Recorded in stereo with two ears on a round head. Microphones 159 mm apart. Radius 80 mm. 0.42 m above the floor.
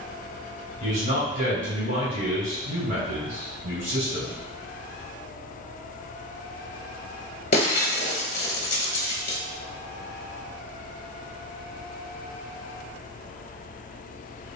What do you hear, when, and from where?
0.8 s a man speaking: 50° right (ahead or behind), 1.9 m
7.5 s breaking glass: 40° left (ahead or behind), 0.7 m